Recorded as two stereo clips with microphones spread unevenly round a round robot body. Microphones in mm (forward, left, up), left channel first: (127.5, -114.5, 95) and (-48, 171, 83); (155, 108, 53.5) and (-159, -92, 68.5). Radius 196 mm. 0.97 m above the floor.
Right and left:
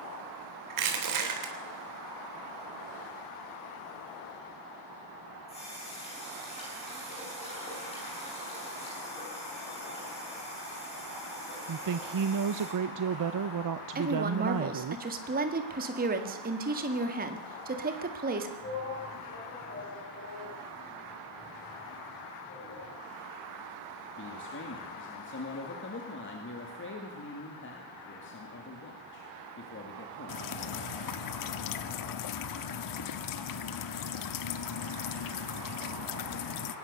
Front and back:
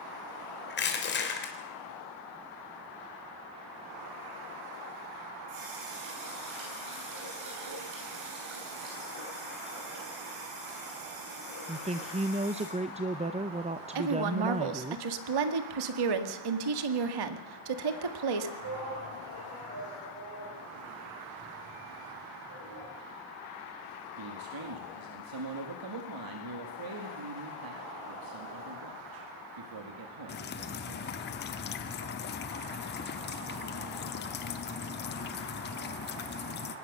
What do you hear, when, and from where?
0.7 s crushing: 95° left, 3.5 m
5.5 s a running tap: 135° right, 8 m
11.7 s a woman speaking: 140° left, 0.7 m
13.9 s a woman speaking: 175° right, 2.0 m
18.6 s a shout: 120° right, 9 m
24.2 s a man speaking: 115° right, 2.5 m
30.3 s dripping: 30° right, 0.9 m